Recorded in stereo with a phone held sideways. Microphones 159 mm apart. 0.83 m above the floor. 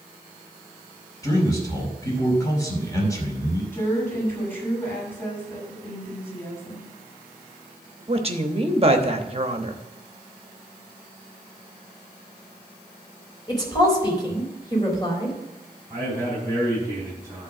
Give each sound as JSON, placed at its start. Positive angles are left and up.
{"t": 1.2, "sound": "a man speaking", "side_deg": 20, "distance_m": 4.5}
{"t": 3.7, "sound": "a woman speaking", "side_deg": 15, "distance_m": 5.5}
{"t": 8.1, "sound": "a woman speaking", "side_deg": -40, "distance_m": 1.1}
{"t": 13.5, "sound": "a woman speaking", "side_deg": 25, "distance_m": 4.0}
{"t": 15.9, "sound": "a man speaking", "side_deg": -15, "distance_m": 6.0}